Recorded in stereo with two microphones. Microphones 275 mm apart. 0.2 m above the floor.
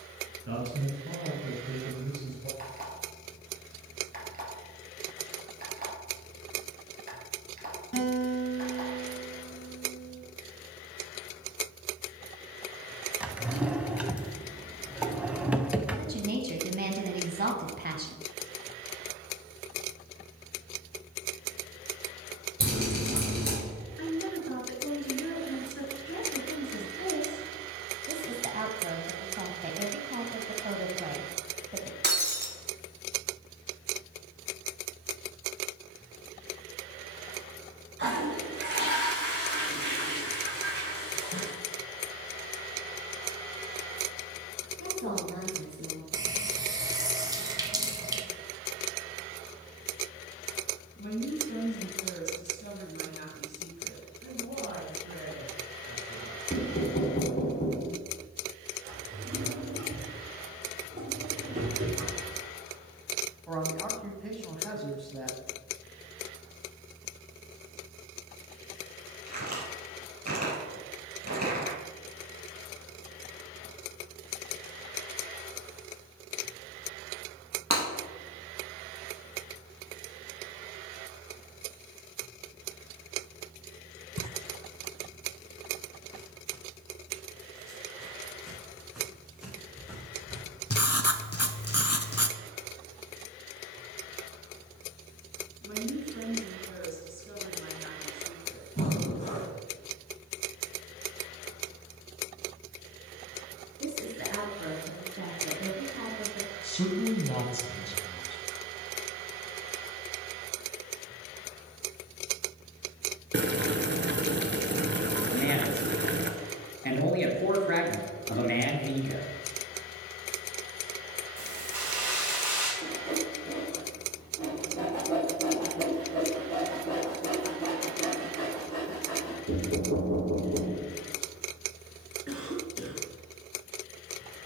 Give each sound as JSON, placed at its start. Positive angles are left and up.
{"t": 0.5, "sound": "a man speaking", "side_deg": -45, "distance_m": 2.5}
{"t": 2.6, "sound": "an alarm clock", "side_deg": -30, "distance_m": 2.5}
{"t": 7.9, "sound": "a guitar", "side_deg": 40, "distance_m": 1.5}
{"t": 13.2, "sound": "a drawer", "side_deg": -5, "distance_m": 0.6}
{"t": 16.0, "sound": "a woman speaking", "side_deg": -35, "distance_m": 1.2}
{"t": 22.6, "sound": "dripping", "side_deg": -35, "distance_m": 3.5}
{"t": 24.0, "sound": "a woman speaking", "side_deg": 50, "distance_m": 2.5}
{"t": 28.1, "sound": "a woman speaking", "side_deg": -25, "distance_m": 1.1}
{"t": 32.0, "sound": "breaking glass", "side_deg": -40, "distance_m": 1.2}
{"t": 38.0, "sound": "a toilet flushing", "side_deg": -40, "distance_m": 2.5}
{"t": 44.8, "sound": "a woman speaking", "side_deg": -50, "distance_m": 3.5}
{"t": 46.1, "sound": "a running tap", "side_deg": -15, "distance_m": 0.9}
{"t": 51.0, "sound": "a woman speaking", "side_deg": 35, "distance_m": 2.0}
{"t": 54.2, "sound": "a man speaking", "side_deg": -40, "distance_m": 3.0}
{"t": 56.5, "sound": "knocking", "side_deg": 30, "distance_m": 1.4}
{"t": 58.9, "sound": "a drawer", "side_deg": -30, "distance_m": 3.5}
{"t": 63.5, "sound": "a man speaking", "side_deg": 0, "distance_m": 1.6}
{"t": 69.3, "sound": "a crack", "side_deg": -75, "distance_m": 3.5}
{"t": 77.7, "sound": "breaking glass", "side_deg": -75, "distance_m": 2.5}
{"t": 84.2, "sound": "footsteps", "side_deg": 75, "distance_m": 0.6}
{"t": 90.7, "sound": "writing", "side_deg": 60, "distance_m": 0.6}
{"t": 95.6, "sound": "a woman speaking", "side_deg": -50, "distance_m": 2.5}
{"t": 98.8, "sound": "breathing", "side_deg": 25, "distance_m": 1.9}
{"t": 103.8, "sound": "a woman speaking", "side_deg": -40, "distance_m": 2.5}
{"t": 106.6, "sound": "a man speaking", "side_deg": 20, "distance_m": 1.0}
{"t": 113.3, "sound": "boiling", "side_deg": -40, "distance_m": 0.7}
{"t": 115.3, "sound": "a man speaking", "side_deg": 35, "distance_m": 1.5}
{"t": 121.4, "sound": "keys jangling", "side_deg": -5, "distance_m": 4.0}
{"t": 122.8, "sound": "sawing", "side_deg": 10, "distance_m": 3.5}
{"t": 129.5, "sound": "knocking", "side_deg": -60, "distance_m": 3.5}
{"t": 132.3, "sound": "a cough", "side_deg": -5, "distance_m": 2.5}